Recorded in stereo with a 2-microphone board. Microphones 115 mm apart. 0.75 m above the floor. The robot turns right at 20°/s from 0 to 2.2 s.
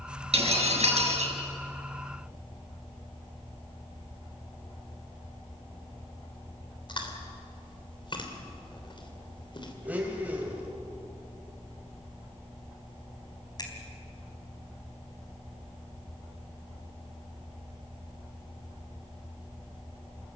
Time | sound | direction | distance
0.3 | breaking glass | 65° right (ahead or behind) | 6 m
6.9 | chewing | 45° left (ahead or behind) | 3 m
9.8 | a blender | 15° right (ahead or behind) | 4 m
13.6 | a finger snap | 35° left (ahead or behind) | 4 m